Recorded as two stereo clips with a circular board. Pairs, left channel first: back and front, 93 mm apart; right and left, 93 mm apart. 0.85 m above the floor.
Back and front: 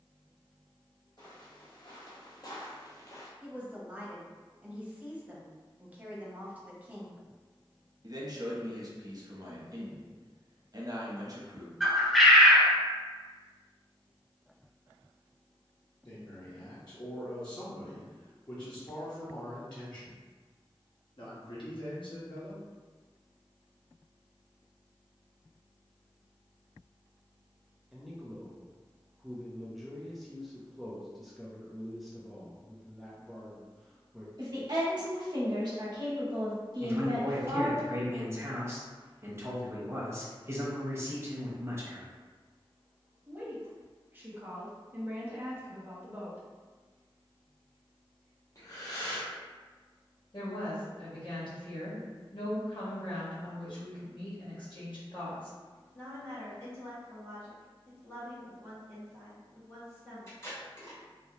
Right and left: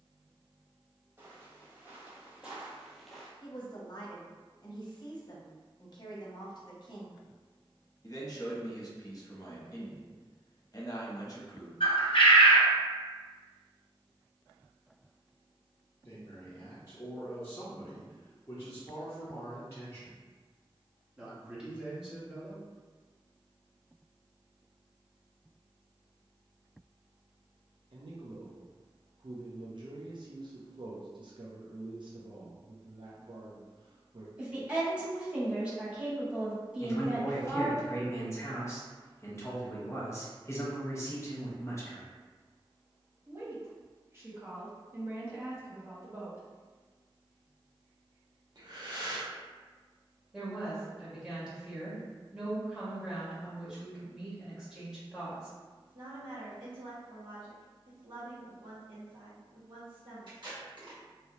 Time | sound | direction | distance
1.2 | footsteps | 150° left | 1.9 m
3.4 | a woman speaking | 70° right | 0.8 m
8.0 | a man speaking | 40° right | 0.9 m
11.8 | a bird | 90° right | 0.6 m
16.1 | a man speaking | 145° right | 0.9 m
21.2 | a man speaking | 170° left | 1.3 m
27.9 | a man speaking | 90° left | 0.6 m
34.4 | a woman speaking | 15° left | 1.3 m
36.8 | a man speaking | 45° right | 1.0 m
43.3 | a woman speaking | 50° left | 1.0 m
48.5 | breathing | 130° left | 1.0 m
50.3 | a woman speaking | 170° left | 1.6 m
55.8 | a woman speaking | 125° left | 1.6 m
60.3 | tape being pulled | 120° left | 1.8 m